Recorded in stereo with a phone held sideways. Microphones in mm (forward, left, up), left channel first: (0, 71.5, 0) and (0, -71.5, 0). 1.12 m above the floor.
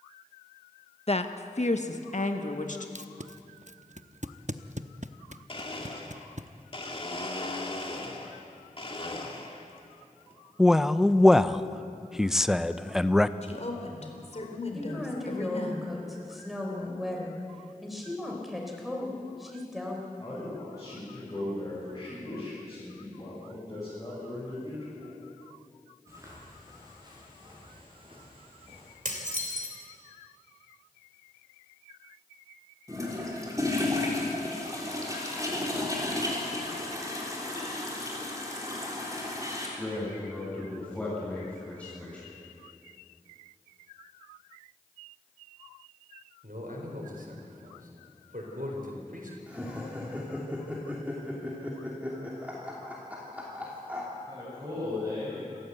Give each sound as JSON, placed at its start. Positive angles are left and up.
{"t": 1.1, "sound": "a woman speaking", "side_deg": 45, "distance_m": 1.1}
{"t": 3.0, "sound": "tape being pulled", "side_deg": -55, "distance_m": 0.8}
{"t": 5.5, "sound": "a blender", "side_deg": 40, "distance_m": 2.0}
{"t": 10.6, "sound": "a man speaking", "side_deg": -5, "distance_m": 0.6}
{"t": 13.4, "sound": "a woman speaking", "side_deg": 50, "distance_m": 3.5}
{"t": 14.7, "sound": "a woman speaking", "side_deg": 0, "distance_m": 4.0}
{"t": 20.2, "sound": "a man speaking", "side_deg": 25, "distance_m": 7.5}
{"t": 26.1, "sound": "footsteps", "side_deg": -20, "distance_m": 9.5}
{"t": 29.1, "sound": "dishes clattering", "side_deg": -65, "distance_m": 3.0}
{"t": 32.9, "sound": "a toilet flushing", "side_deg": -25, "distance_m": 4.0}
{"t": 39.8, "sound": "a man speaking", "side_deg": 10, "distance_m": 7.0}
{"t": 46.4, "sound": "a man speaking", "side_deg": -75, "distance_m": 4.5}
{"t": 49.5, "sound": "laughter", "side_deg": -10, "distance_m": 3.0}
{"t": 54.3, "sound": "a man speaking", "side_deg": -30, "distance_m": 5.5}